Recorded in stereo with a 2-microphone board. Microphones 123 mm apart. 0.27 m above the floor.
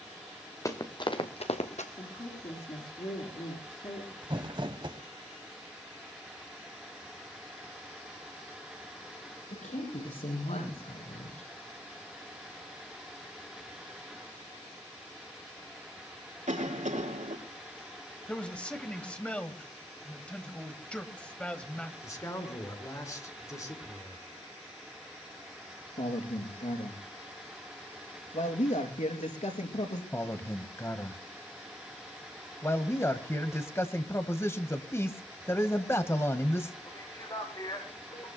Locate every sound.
0.7 s running footsteps: 25° left (ahead or behind), 2 m; by 1.9 s 70° left (ahead or behind), 2.5 m
2.0 s a woman speaking: 55° left (ahead or behind), 3.5 m
4.2 s crumpling: 45° right (ahead or behind), 1.2 m
9.5 s a woman speaking: 75° left (ahead or behind), 8 m
16.5 s a cough: 80° right, 5.5 m
18.3 s a man speaking: 10° left (ahead or behind), 1.7 m
22.0 s a man speaking: 25° left (ahead or behind), 4 m
26.0 s a man speaking: 70° left (ahead or behind), 4 m
30.1 s a man speaking: 20° left (ahead or behind), 1.4 m
36.9 s a man speaking: 35° left (ahead or behind), 8 m